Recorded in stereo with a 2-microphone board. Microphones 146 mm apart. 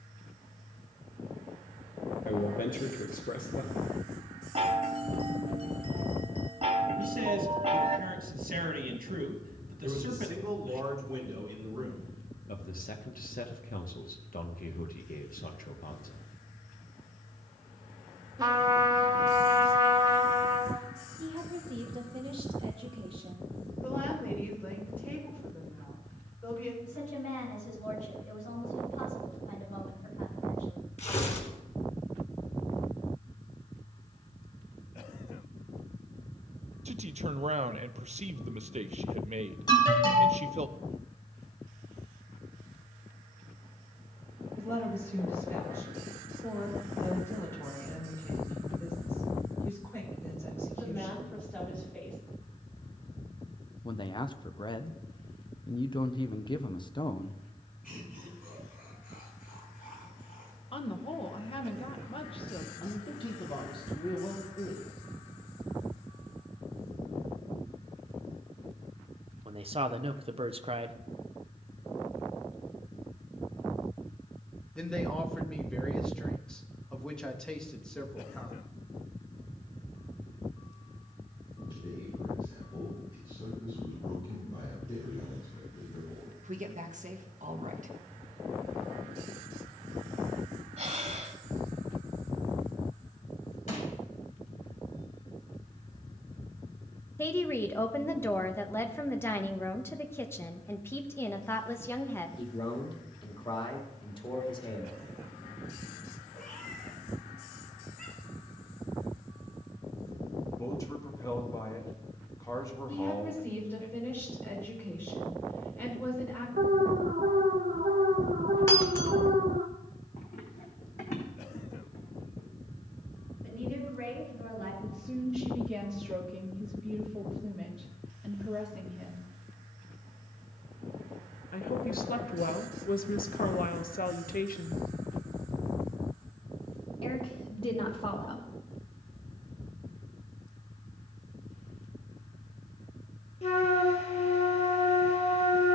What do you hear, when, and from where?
2.2 s a man speaking: 70° left (ahead or behind), 0.9 m
4.5 s a chime: 45° right (ahead or behind), 1.0 m
7.0 s a man speaking: 75° right (ahead or behind), 1.8 m
9.8 s a man speaking: 25° right (ahead or behind), 3 m
12.5 s a man speaking: 75° left (ahead or behind), 1.0 m
18.4 s a trumpet: 25° right (ahead or behind), 1.0 m
21.2 s a woman speaking: 35° right (ahead or behind), 2 m
23.8 s a woman speaking: 15° left (ahead or behind), 5 m
26.8 s a woman speaking: 60° left (ahead or behind), 7 m
31.0 s tearing paper: 45° left (ahead or behind), 3.5 m
36.9 s a man speaking: 50° right (ahead or behind), 0.5 m
39.7 s an alarm: 30° left (ahead or behind), 5 m
44.6 s a woman speaking: 15° left (ahead or behind), 4.5 m
50.7 s a woman speaking: 10° left (ahead or behind), 6 m
53.8 s a man speaking: 35° left (ahead or behind), 0.7 m
57.8 s laughter: 70° left (ahead or behind), 6 m
60.7 s a woman speaking: 40° left (ahead or behind), 1.0 m
62.8 s a man speaking: 35° left (ahead or behind), 1.5 m
69.5 s a man speaking: 40° right (ahead or behind), 0.7 m
74.8 s a man speaking: 5° left (ahead or behind), 1.4 m
81.7 s a man speaking: 35° left (ahead or behind), 5.5 m
86.4 s a woman speaking: 55° right (ahead or behind), 1.5 m
90.8 s breathing: 50° right (ahead or behind), 1.5 m
93.7 s crushing: 55° left (ahead or behind), 6 m
97.2 s a woman speaking: 15° left (ahead or behind), 1.0 m
102.4 s a man speaking: 35° left (ahead or behind), 2 m
106.3 s a cat meowing: 65° left (ahead or behind), 3.5 m
110.6 s a man speaking: 25° left (ahead or behind), 1.8 m
112.9 s a woman speaking: 15° left (ahead or behind), 5 m
116.6 s an alarm: 65° right (ahead or behind), 0.7 m
118.7 s breaking glass: 20° left (ahead or behind), 1.3 m
120.2 s running footsteps: 60° left (ahead or behind), 3.5 m; by 122.5 s 30° left (ahead or behind), 3 m
123.4 s a woman speaking: 75° left (ahead or behind), 6.5 m
124.8 s a woman speaking: 5° right (ahead or behind), 3 m
131.5 s a woman speaking: 75° left (ahead or behind), 0.8 m
137.0 s a woman speaking: 35° left (ahead or behind), 1.8 m
143.4 s a flute: 45° left (ahead or behind), 1.2 m